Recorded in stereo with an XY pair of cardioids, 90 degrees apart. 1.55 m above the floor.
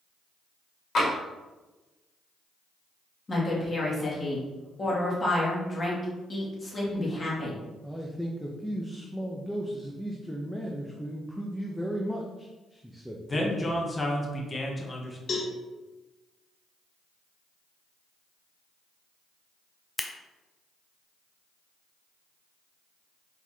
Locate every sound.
0.9 s tapping: 55° left, 2 m
3.3 s a woman speaking: 30° left, 2 m
7.8 s a man speaking: straight ahead, 0.7 m
13.3 s a man speaking: 25° left, 1.1 m
15.3 s a cowbell: 55° left, 1.3 m
20.0 s scissors: 10° left, 0.7 m